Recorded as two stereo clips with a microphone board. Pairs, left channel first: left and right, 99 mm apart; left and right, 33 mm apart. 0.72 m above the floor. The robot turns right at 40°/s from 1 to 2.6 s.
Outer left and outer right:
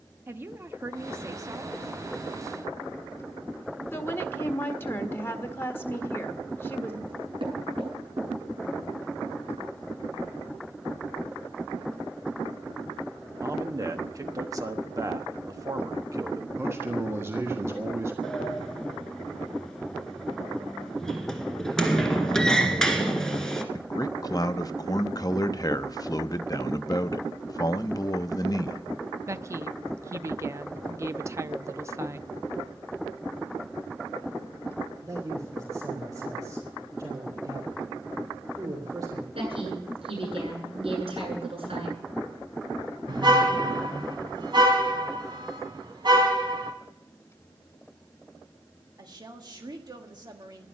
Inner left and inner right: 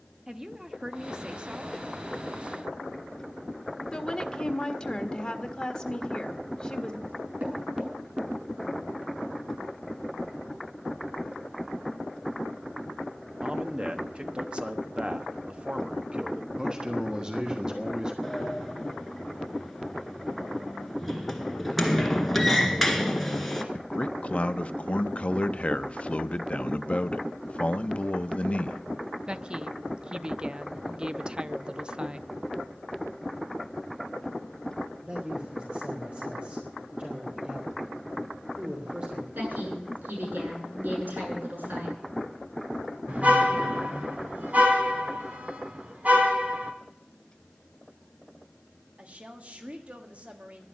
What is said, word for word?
Have you not heard me say so? So when it came my turn to have the class meet here, she was... Mom and Ned kicked outside the bat and the farmer killed it. Such generalizations always... A great cloud of corn-colored hair floated down about it, falling below the knee. Becky, he began, and gave a tired little sigh. Becky is the son that sells Johnny the Cowboy. Who would first... Becky, he began, and gave a tired little sigh. A shell shrieked over the submarine.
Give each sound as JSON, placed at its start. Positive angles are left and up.
{"t": 0.3, "sound": "a woman speaking", "side_deg": -25, "distance_m": 0.9}
{"t": 3.9, "sound": "a woman speaking", "side_deg": 25, "distance_m": 1.7}
{"t": 7.1, "sound": "knocking", "side_deg": -65, "distance_m": 9.0}
{"t": 13.4, "sound": "a man speaking", "side_deg": -40, "distance_m": 1.2}
{"t": 16.6, "sound": "a man speaking", "side_deg": -30, "distance_m": 1.5}
{"t": 18.2, "sound": "a sliding door", "side_deg": 5, "distance_m": 1.8}
{"t": 23.7, "sound": "a man speaking", "side_deg": 40, "distance_m": 0.6}
{"t": 29.3, "sound": "a woman speaking", "side_deg": -30, "distance_m": 0.6}
{"t": 35.0, "sound": "a man speaking", "side_deg": -45, "distance_m": 3.0}
{"t": 39.4, "sound": "a woman speaking", "side_deg": -85, "distance_m": 9.5}
{"t": 43.1, "sound": "a car horn", "side_deg": -55, "distance_m": 3.5}
{"t": 49.0, "sound": "a woman speaking", "side_deg": -50, "distance_m": 1.5}